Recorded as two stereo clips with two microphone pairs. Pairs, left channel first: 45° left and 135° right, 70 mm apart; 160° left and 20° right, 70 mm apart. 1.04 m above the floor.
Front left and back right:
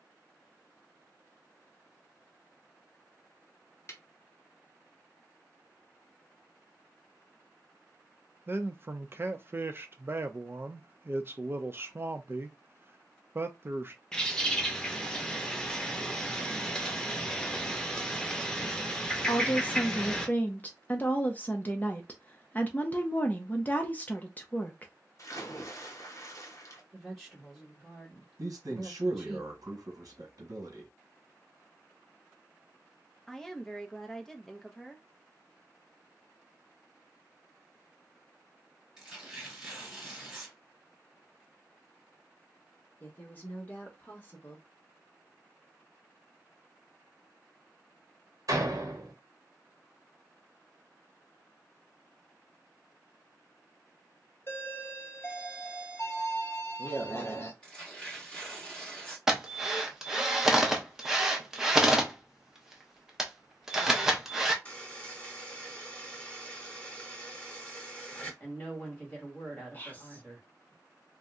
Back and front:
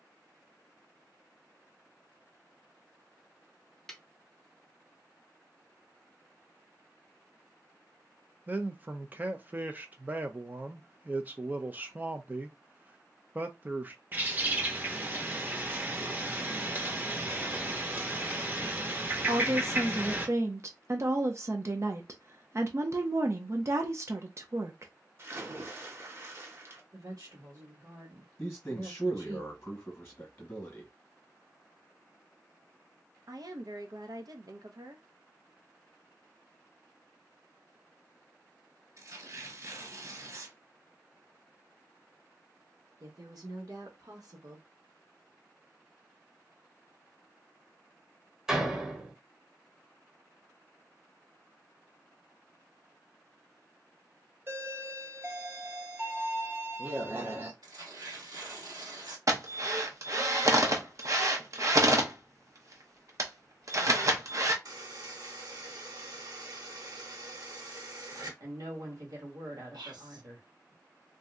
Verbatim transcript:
Then from Catfish to Babylon, it's a little swampy, but there's all day Sunday it rained, and all of Sunday night, and Monday morning when Daddy started to work. The vegetables in the garden. These things surely are a proof of respectability. I am very glad I did think of her. Yet there was no doubt possible. Yeah, that. And no one could get a word out of her either.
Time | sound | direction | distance
3.9 | a snare drum | 80° left | 0.6 m
8.5 | a man speaking | 80° right | 0.6 m
14.1 | a bird | 25° right | 0.7 m
19.3 | a woman speaking | 10° right | 0.6 m
25.2 | a splash | 20° left | 0.8 m
26.9 | a woman speaking | 45° right | 1.5 m
28.4 | a man speaking | 140° right | 1.2 m
33.3 | a woman speaking | 40° right | 0.7 m
39.0 | tearing paper | 50° right | 1.9 m
43.0 | a woman speaking | 15° right | 1.3 m
48.5 | a door slam | 105° right | 0.9 m
54.5 | a doorbell | 15° left | 0.7 m
57.6 | tearing paper | 30° right | 1.3 m
59.3 | a drill | 55° right | 0.8 m
64.7 | a buzzer | 25° right | 1.5 m
68.4 | a woman speaking | 20° right | 1.6 m
69.7 | whispering | 20° right | 1.0 m